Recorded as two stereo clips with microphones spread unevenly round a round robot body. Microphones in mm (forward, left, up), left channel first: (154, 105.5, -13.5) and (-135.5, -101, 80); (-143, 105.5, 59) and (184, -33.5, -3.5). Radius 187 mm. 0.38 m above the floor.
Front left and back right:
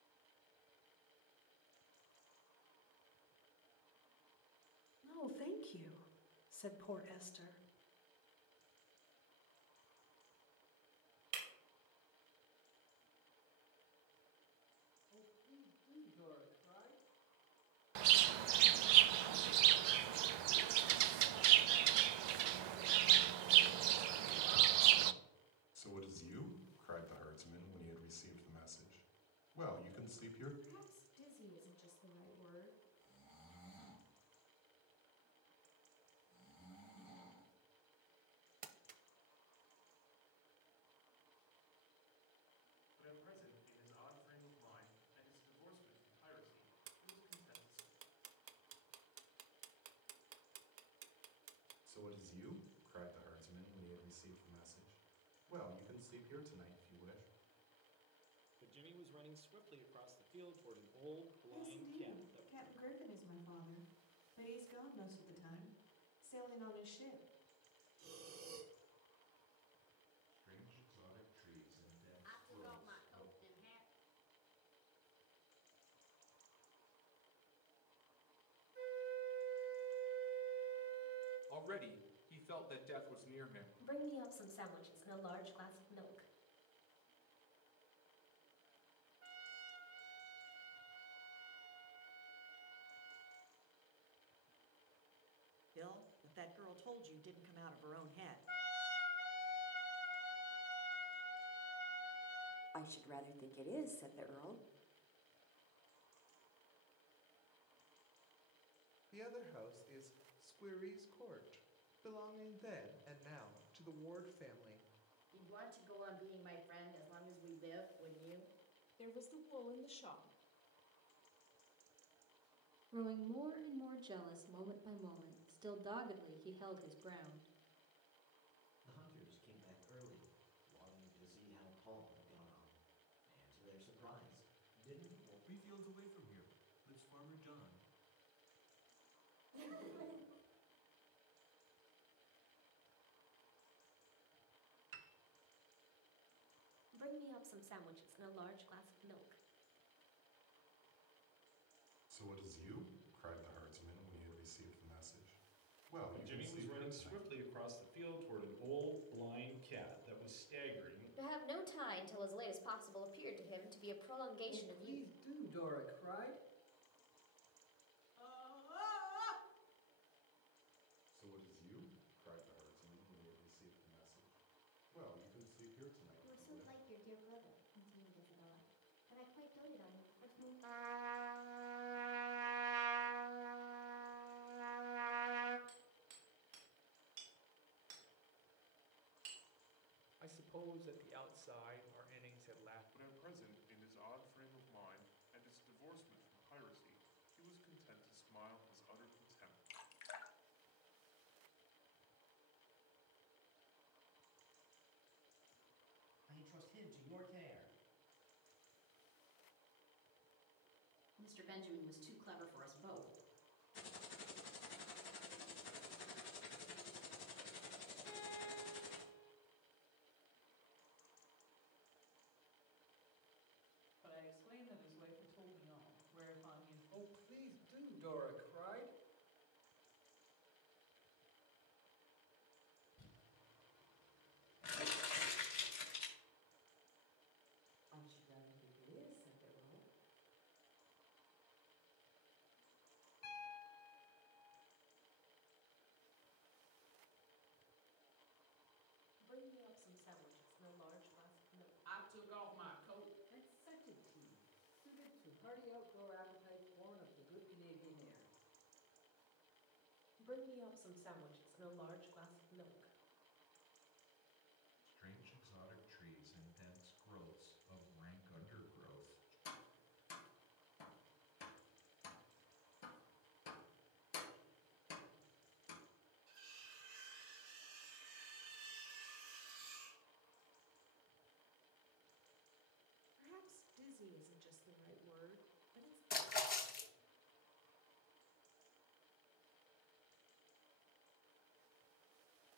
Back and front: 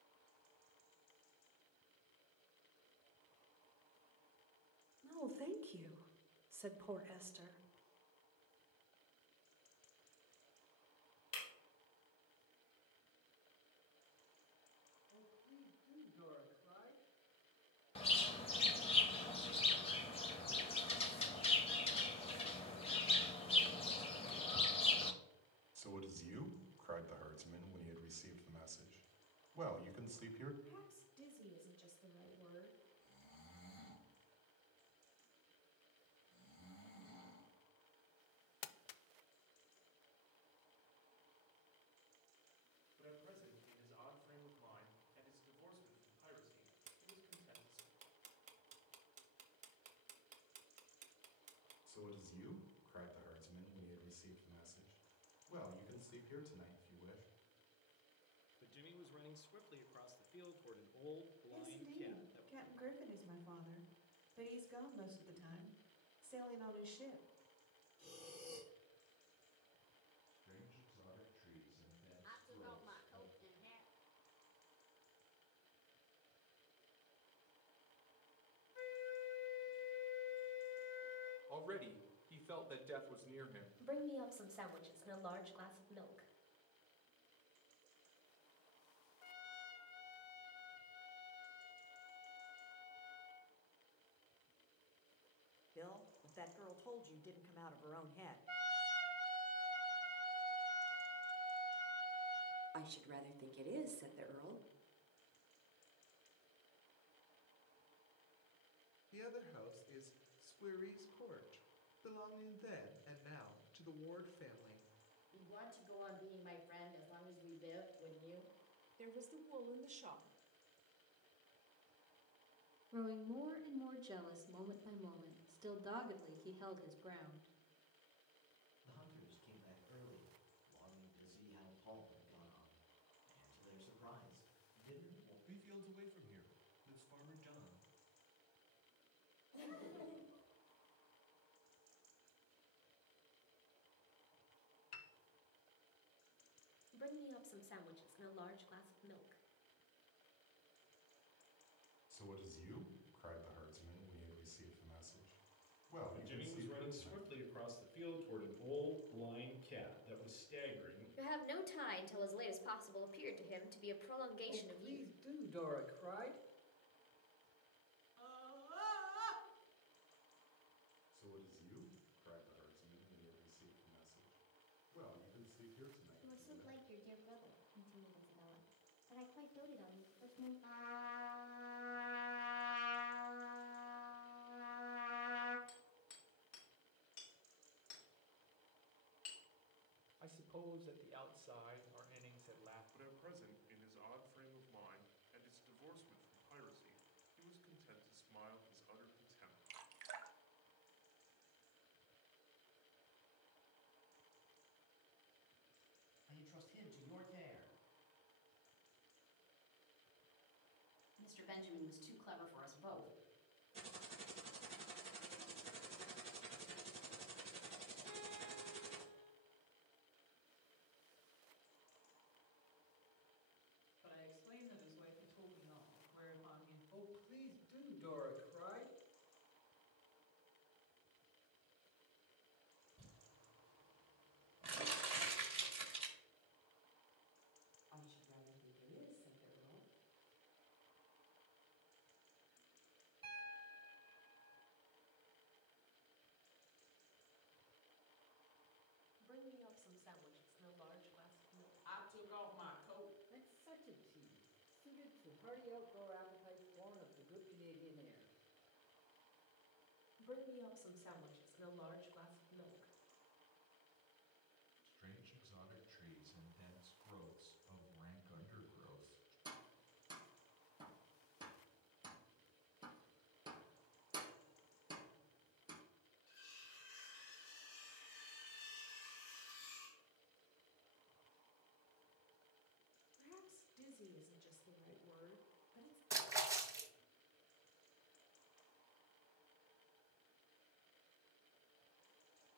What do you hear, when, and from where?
5.0 s a woman speaking: 50° left, 1.3 m
11.3 s breaking glass: 145° right, 3 m
15.1 s a man speaking: 105° left, 3.5 m
17.9 s a bird: 125° right, 0.6 m
25.8 s a man speaking: 40° left, 2 m
30.6 s a woman speaking: 70° left, 4.5 m
33.0 s snoring: 105° left, 3 m
38.6 s crumpling: 145° left, 0.5 m
43.0 s a man speaking: 40° left, 4.5 m
46.9 s ticking: 90° right, 0.7 m
51.9 s a man speaking: 175° left, 2.5 m
58.6 s a man speaking: 135° left, 0.8 m
61.5 s a woman speaking: 60° left, 3.5 m
68.0 s breathing: 145° right, 1.3 m
70.3 s a man speaking: 140° right, 3.5 m
72.2 s a woman speaking: 70° left, 1.3 m
78.8 s a flute: 150° left, 1.4 m
81.5 s a man speaking: 45° left, 1.3 m
83.8 s a woman speaking: 60° left, 1.8 m
89.2 s a trumpet: 165° left, 0.7 m
95.8 s a man speaking: 105° right, 0.8 m
98.5 s a trumpet: 40° left, 4.5 m
102.7 s a woman speaking: 20° right, 1.0 m
109.1 s a woman speaking: 110° left, 1.1 m
115.3 s a woman speaking: 155° right, 1.4 m
119.0 s a woman speaking: 10° left, 1.0 m
122.9 s a woman speaking: 50° right, 1.0 m
128.8 s a man speaking: 120° left, 3 m
135.4 s a man speaking: 30° left, 3.5 m
139.5 s laughter: 175° left, 2.0 m
144.9 s a piano: 155° left, 0.9 m
146.9 s a woman speaking: 160° right, 1.0 m
152.1 s a man speaking: 135° right, 2.5 m
156.1 s a man speaking: 135° right, 3 m
161.2 s a woman speaking: 95° left, 1.2 m
164.5 s a man speaking: 60° left, 2.5 m
168.2 s a scream: 15° left, 4 m
171.1 s a man speaking: 115° left, 2.5 m
176.2 s a woman speaking: 65° left, 4 m
180.6 s a trumpet: 135° right, 1.0 m
185.7 s hammering: 175° right, 4 m
190.2 s a man speaking: 80° right, 1.1 m
192.9 s a man speaking: 10° left, 1.4 m
199.7 s dripping: straight ahead, 0.8 m
206.3 s a man speaking: 145° left, 4.5 m
211.2 s a woman speaking: 150° left, 3 m
213.7 s typing on a keyboard: 50° left, 2 m
218.0 s a violin: 45° left, 4 m
224.0 s a woman speaking: 120° left, 3 m
226.9 s a man speaking: 140° right, 2 m
233.0 s crumpling: 40° left, 2.5 m
237.9 s a woman speaking: 150° left, 2.5 m
243.2 s a piano: 50° left, 3 m
249.2 s a woman speaking: 60° left, 3 m
251.8 s a woman speaking: 165° left, 4 m
253.3 s a man speaking: 45° left, 1.5 m
260.2 s a woman speaking: 120° left, 3 m
264.9 s a man speaking: 25° left, 4.5 m
269.4 s tapping: 55° left, 1.6 m
276.3 s cutlery clinking: 175° left, 4 m
283.2 s a woman speaking: 165° right, 1.2 m
286.1 s a splash: 40° left, 1.2 m